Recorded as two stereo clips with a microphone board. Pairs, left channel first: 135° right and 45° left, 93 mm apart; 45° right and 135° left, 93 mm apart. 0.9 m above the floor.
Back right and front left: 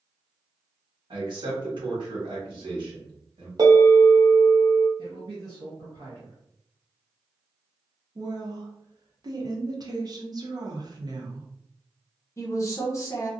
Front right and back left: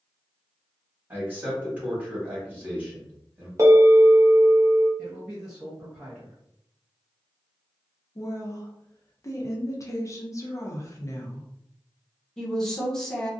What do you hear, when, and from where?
1.1 s a man speaking: 65° left, 1.3 m
3.6 s a bell: 80° left, 0.8 m
5.0 s a man speaking: 55° left, 0.7 m
8.2 s a woman speaking: 5° left, 0.7 m
12.4 s a woman speaking: 125° right, 0.8 m